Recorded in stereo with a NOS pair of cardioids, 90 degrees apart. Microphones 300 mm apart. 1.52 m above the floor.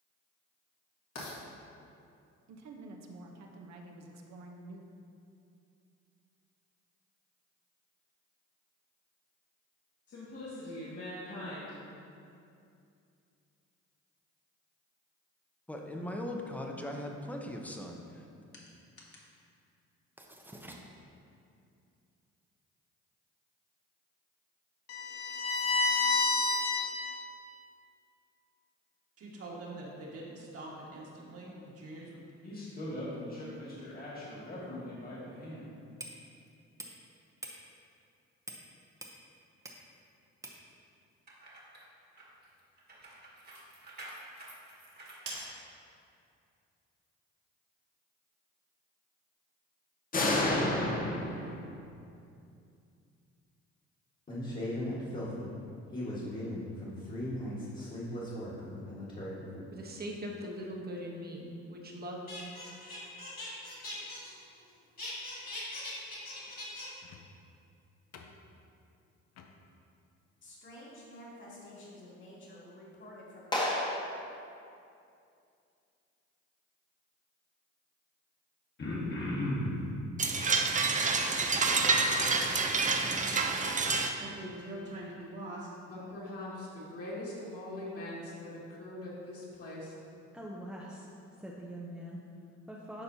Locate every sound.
1.1 s writing: 60° left, 2 m
2.5 s a woman speaking: 65° right, 0.9 m
10.1 s a woman speaking: 55° left, 1.6 m
15.7 s a man speaking: 5° left, 0.8 m
18.5 s crushing: 40° left, 1.2 m
20.2 s writing: 5° right, 0.7 m
24.9 s a violin: 60° left, 1.2 m
29.2 s a woman speaking: 55° right, 1.7 m
32.4 s a man speaking: 30° left, 1.9 m
36.0 s hammering: 10° right, 0.8 m
41.3 s keys jangling: 35° right, 1.6 m
45.3 s breaking glass: 70° right, 2 m
50.1 s a door slam: 30° left, 0.9 m
54.3 s a man speaking: 30° left, 1.7 m
59.7 s a woman speaking: 35° right, 1.1 m
62.3 s a squeak: 35° left, 2 m
67.0 s a cupboard door: 60° left, 0.7 m
70.4 s a woman speaking: 40° left, 2.5 m
73.5 s a clap: 15° left, 1.2 m
78.8 s throat clearing: 40° left, 1.7 m
80.2 s a chime: 25° right, 0.5 m
84.2 s a woman speaking: 35° right, 1.4 m
85.9 s a woman speaking: 55° left, 2.5 m
90.3 s a woman speaking: 5° right, 0.7 m